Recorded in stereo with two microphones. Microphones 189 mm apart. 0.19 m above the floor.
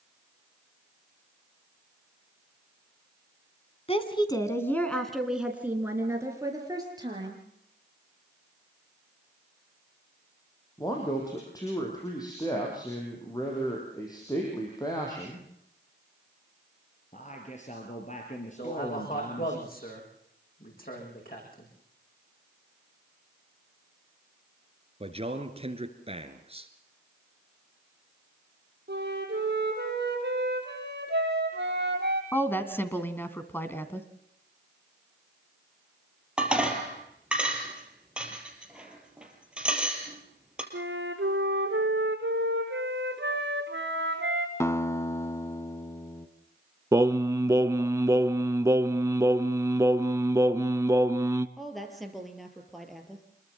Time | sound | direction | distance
3.9 | a woman speaking | 35° left (ahead or behind) | 2 m
10.8 | a man speaking | 20° left (ahead or behind) | 5.5 m
17.1 | a man speaking | 40° left (ahead or behind) | 3 m
18.6 | a man speaking | 50° left (ahead or behind) | 9 m
25.0 | a man speaking | 30° right (ahead or behind) | 2.5 m
28.9 | a flute | 65° right (ahead or behind) | 6 m
32.3 | a woman speaking | 10° left (ahead or behind) | 1.9 m
36.4 | dishes clattering | 5° right (ahead or behind) | 3.5 m
40.7 | a flute | 80° right | 4 m
44.6 | a guitar | 15° left (ahead or behind) | 1.4 m
46.9 | singing | 15° right (ahead or behind) | 0.6 m
51.6 | a woman speaking | centre (ahead or behind) | 3.5 m